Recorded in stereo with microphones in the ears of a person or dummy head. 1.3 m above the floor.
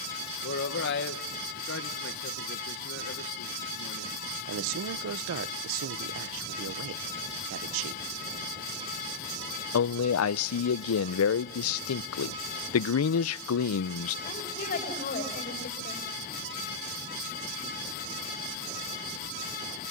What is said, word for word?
Moreover, I have guarded myself a good prisoner ever since this morning. And the sooner it grows dark, the sooner the ash will be awake, added she. Only I see again very distinctly the greenish gleams. You like to call it,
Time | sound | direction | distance
0.4 | a man speaking | 65° left (ahead or behind) | 1.2 m
4.5 | a man speaking | 80° right | 0.7 m
9.7 | a man speaking | 90° left | 0.5 m
14.2 | a woman speaking | 45° left (ahead or behind) | 6 m